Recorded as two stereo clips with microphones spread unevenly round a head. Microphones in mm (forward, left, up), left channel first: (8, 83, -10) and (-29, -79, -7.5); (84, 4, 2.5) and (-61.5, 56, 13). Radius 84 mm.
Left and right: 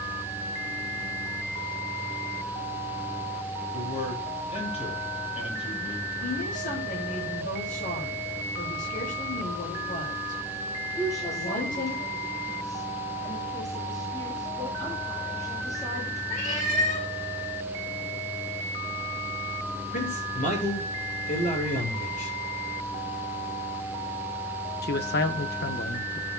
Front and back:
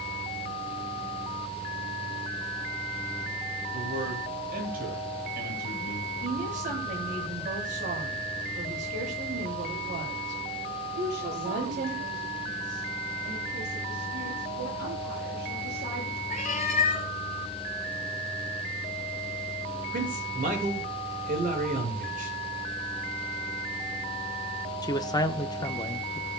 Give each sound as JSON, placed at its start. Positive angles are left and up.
{"t": 3.7, "sound": "a man speaking", "azimuth_deg": 130, "distance_m": 9.0}
{"t": 6.2, "sound": "a woman speaking", "azimuth_deg": 120, "distance_m": 9.5}
{"t": 11.0, "sound": "a woman speaking", "azimuth_deg": 150, "distance_m": 10.0}
{"t": 16.3, "sound": "a cat meowing", "azimuth_deg": 25, "distance_m": 4.5}
{"t": 19.9, "sound": "a man speaking", "azimuth_deg": 125, "distance_m": 7.5}
{"t": 24.8, "sound": "a man speaking", "azimuth_deg": 45, "distance_m": 1.2}